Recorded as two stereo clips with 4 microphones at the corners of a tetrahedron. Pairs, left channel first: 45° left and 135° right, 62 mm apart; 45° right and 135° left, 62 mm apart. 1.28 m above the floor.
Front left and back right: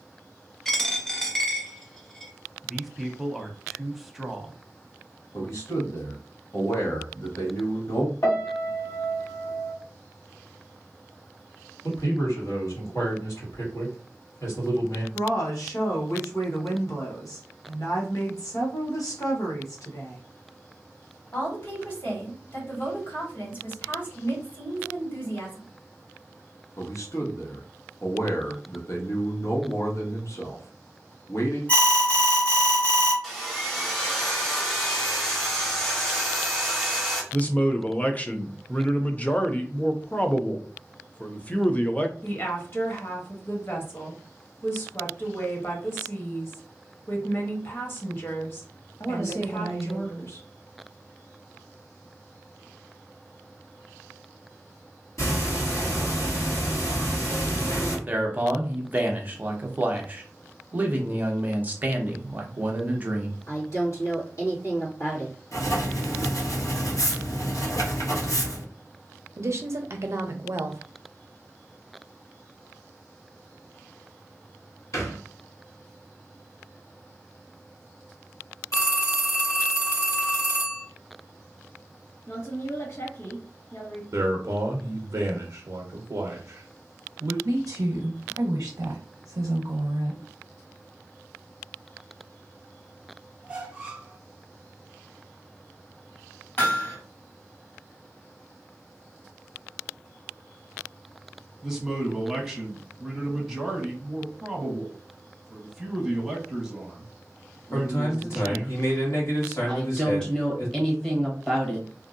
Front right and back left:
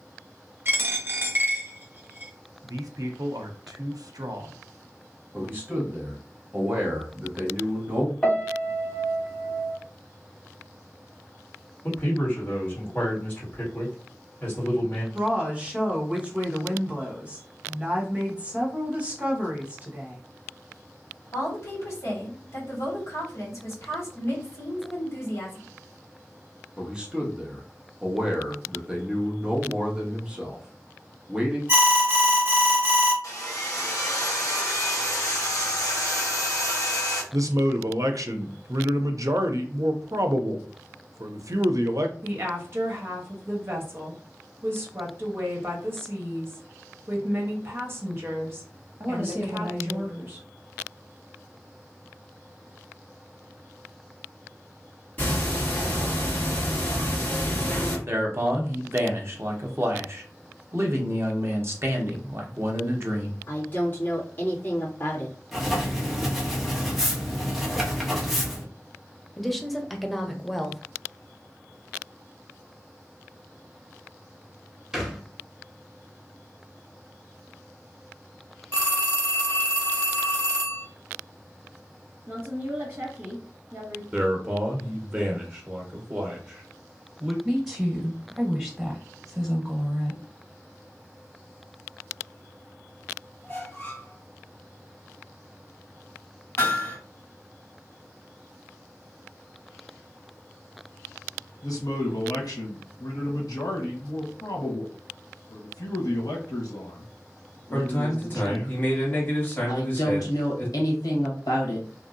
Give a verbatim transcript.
These people are too strong. So he stood there, aware that they knew no... What papers are those? Inquired Mister Pickwick, as the little man... Draws show which way the wind blows, and I've made several discoveries today. All the papers say that the vote of confidence was passed amid scenes of enthusiasm. So he stood there, aware that they knew no more than himself, waiting... This mode of election rendered a majority more probable, for the fewer the elect... The after half of the vessel was swept away by the seas, with many passengers I want to say passengers. Thereupon he vanished like a flash, leaving the young man standing like one in a dream. I don't know anything about it. Conditions of economic wealth. Thereupon he vanished like a flash. Would me too. I wish that, says Uncle Orette. This mode of election rendered a majority more probable, for the fewer the electors are. From time to time, he made a negative sign with his head. I don't know anything about it.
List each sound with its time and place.
0.7 s a dropped coin: 120° left, 0.6 m
2.6 s a man speaking: 135° left, 0.6 m
5.3 s a man speaking: 75° left, 1.4 m
8.2 s a piano: 35° left, 1.3 m
11.8 s a man speaking: 15° left, 2 m
15.1 s a woman speaking: 65° left, 1.3 m
21.3 s a woman speaking: 5° right, 2.0 m
26.8 s a man speaking: 60° left, 0.8 m
31.7 s an alarm: 95° left, 1.3 m
33.2 s sawing: 40° right, 1.2 m
37.3 s a man speaking: 110° left, 0.5 m
42.2 s a woman speaking: 90° left, 1.0 m
49.0 s a woman speaking: 85° left, 1.3 m
55.2 s ticking: 20° left, 2.0 m
58.1 s a man speaking: 170° left, 0.7 m
63.5 s a woman speaking: 15° left, 1.8 m
65.5 s writing: 50° left, 0.9 m
69.4 s a woman speaking: 135° right, 0.6 m
74.9 s a thud: 55° left, 0.9 m
78.7 s a phone ringing: 20° left, 2.5 m
82.3 s a woman speaking: 85° left, 1.7 m
84.1 s a man speaking: 170° right, 0.6 m
87.5 s a woman speaking: 160° right, 0.7 m
93.4 s a squeak: 65° right, 1.4 m
96.6 s hammering: straight ahead, 2 m
101.6 s a man speaking: 45° right, 1.2 m
107.7 s a man speaking: 15° left, 1.6 m
109.7 s a woman speaking: 35° right, 1.3 m